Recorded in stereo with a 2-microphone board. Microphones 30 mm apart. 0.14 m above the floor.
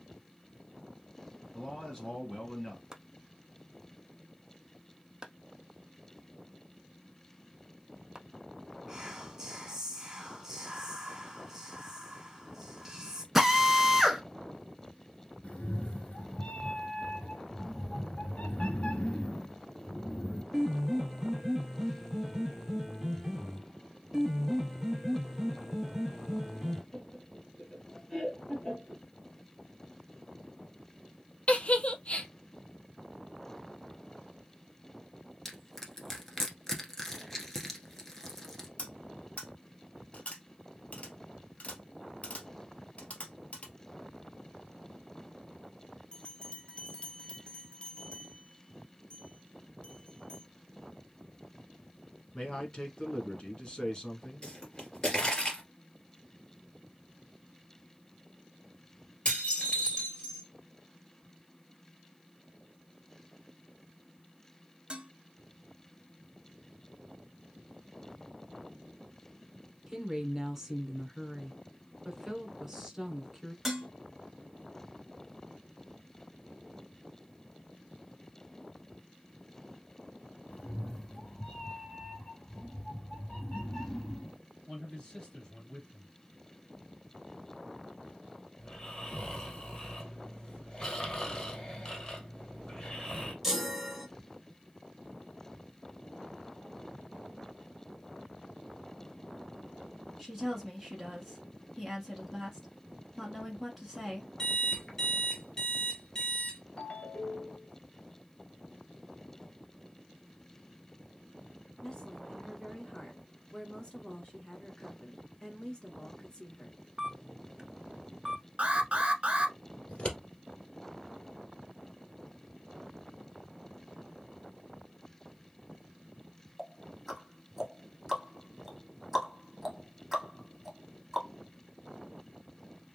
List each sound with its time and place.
1.5 s a man speaking: 15° left (ahead or behind), 1.3 m
2.9 s chopping: 25° right (ahead or behind), 0.6 m
8.9 s whispering: 20° right (ahead or behind), 1.1 m
13.3 s a drill: 10° right (ahead or behind), 0.9 m
15.4 s a cat meowing: 50° left (ahead or behind), 0.7 m
20.5 s a piano: 15° right (ahead or behind), 0.9 m
26.9 s laughter: 25° left (ahead or behind), 1.8 m
31.5 s a giggle: 50° left (ahead or behind), 0.6 m
35.5 s crushing: 15° left (ahead or behind), 1.0 m
38.8 s cutlery clinking: 50° left (ahead or behind), 1.6 m
46.1 s a bell: 35° left (ahead or behind), 0.9 m
52.3 s a man speaking: 35° left (ahead or behind), 1.3 m
54.4 s a pop: 30° left (ahead or behind), 2 m
59.2 s dishes clattering: 40° left (ahead or behind), 2.0 m
64.9 s dishes clattering: 35° right (ahead or behind), 0.8 m
69.9 s a woman speaking: 10° right (ahead or behind), 1.3 m
73.7 s dishes clattering: 10° right (ahead or behind), 1.2 m
80.5 s a cat meowing: 35° left (ahead or behind), 1.9 m
84.7 s a man speaking: 20° left (ahead or behind), 2.5 m
88.6 s snoring: 25° left (ahead or behind), 1.6 m
93.4 s a chime: 10° right (ahead or behind), 1.1 m
100.2 s a woman speaking: 5° right (ahead or behind), 1.3 m
104.4 s an alarm clock: 25° left (ahead or behind), 1.4 m
106.8 s a ringtone: 40° left (ahead or behind), 1.4 m
111.8 s a woman speaking: 30° left (ahead or behind), 1.6 m
117.0 s a camera shutter: 25° right (ahead or behind), 0.7 m
118.6 s an alarm: 45° right (ahead or behind), 1.1 m
119.9 s scissors: 40° left (ahead or behind), 2.0 m
126.6 s ticking: 10° right (ahead or behind), 1.6 m